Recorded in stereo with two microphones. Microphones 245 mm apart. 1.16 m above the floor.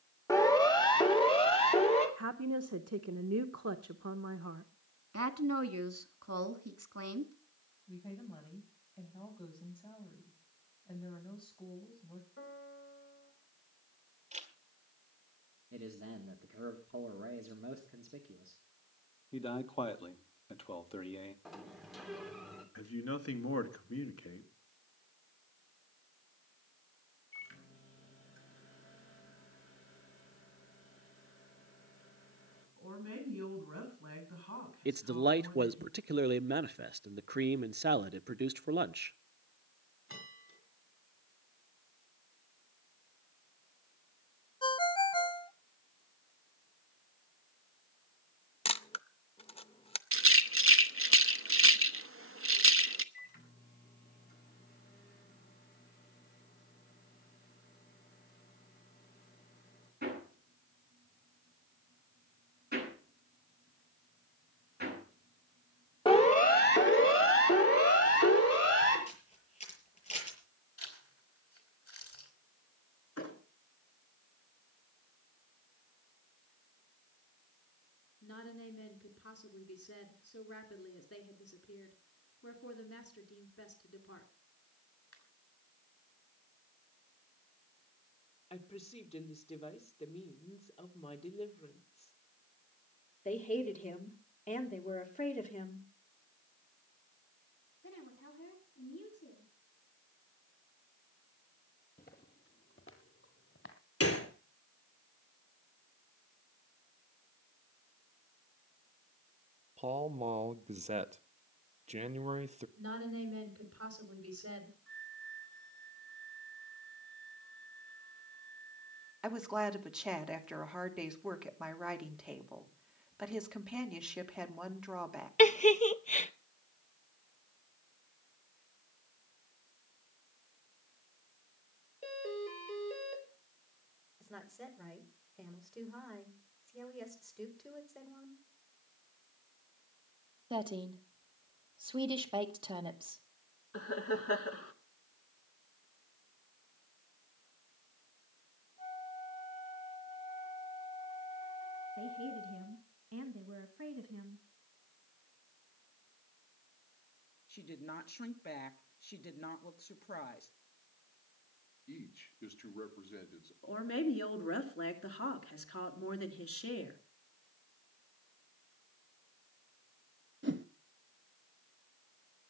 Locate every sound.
0.3 s a siren: 15° left (ahead or behind), 2.5 m; by 2.1 s 25° left (ahead or behind), 3.5 m
2.2 s a woman speaking: 80° right, 0.9 m
5.1 s a woman speaking: 80° right, 1.9 m
7.9 s a woman speaking: 20° left (ahead or behind), 6 m
12.4 s a piano: 60° left (ahead or behind), 5 m
14.3 s a zipper: 30° right (ahead or behind), 2.0 m
15.7 s a man speaking: 60° right (ahead or behind), 1.7 m
19.3 s a man speaking: 25° left (ahead or behind), 1.5 m
21.4 s a sliding door: centre (ahead or behind), 3 m
22.8 s a man speaking: 75° left (ahead or behind), 1.6 m
27.3 s a microwave: 60° left (ahead or behind), 6 m
32.8 s a woman speaking: 75° right (ahead or behind), 8 m
34.9 s a man speaking: 45° right (ahead or behind), 0.5 m
40.1 s a bell: 60° right (ahead or behind), 5.5 m
44.6 s a ringtone: 20° left (ahead or behind), 0.6 m
48.6 s a camera shutter: 25° left (ahead or behind), 0.6 m
50.1 s a rattle: 60° right (ahead or behind), 0.9 m
53.1 s a microwave: 40° left (ahead or behind), 8 m
60.0 s hammering: 40° right (ahead or behind), 9.5 m
66.0 s a siren: 20° left (ahead or behind), 2.5 m; by 69.0 s 80° left, 5 m
69.1 s a camera shutter: 25° left (ahead or behind), 6.5 m
70.8 s a zipper: 75° left (ahead or behind), 4 m
73.2 s a thud: 80° left, 8.5 m
78.2 s a woman speaking: 70° left (ahead or behind), 3 m
85.1 s a finger snap: 80° left, 6 m
88.5 s a woman speaking: 25° left (ahead or behind), 2.5 m
93.2 s a woman speaking: 30° left (ahead or behind), 3 m
97.8 s a woman speaking: 70° left (ahead or behind), 10 m
102.0 s footsteps: 35° left (ahead or behind), 2 m; by 103.8 s 60° left (ahead or behind), 2.5 m
104.0 s a gunshot: 70° left (ahead or behind), 3 m
109.8 s a man speaking: 25° right (ahead or behind), 0.9 m
112.8 s a woman speaking: 70° right (ahead or behind), 5 m
114.9 s a flute: 65° left (ahead or behind), 3 m
119.2 s a woman speaking: 5° right (ahead or behind), 2.5 m
125.4 s a giggle: 30° left (ahead or behind), 0.6 m
132.0 s a doorbell: 25° left (ahead or behind), 6 m
134.2 s a woman speaking: centre (ahead or behind), 5 m
140.5 s a woman speaking: 20° right (ahead or behind), 2.0 m
143.7 s laughter: 70° left (ahead or behind), 1.5 m
148.8 s a flute: 30° left (ahead or behind), 4.5 m
152.0 s a woman speaking: 75° right (ahead or behind), 1.6 m
157.5 s a woman speaking: 40° left (ahead or behind), 1.8 m
161.9 s a man speaking: 40° left (ahead or behind), 2.5 m
163.6 s a woman speaking: 65° left (ahead or behind), 2.5 m
170.4 s a whoosh: 50° right (ahead or behind), 0.9 m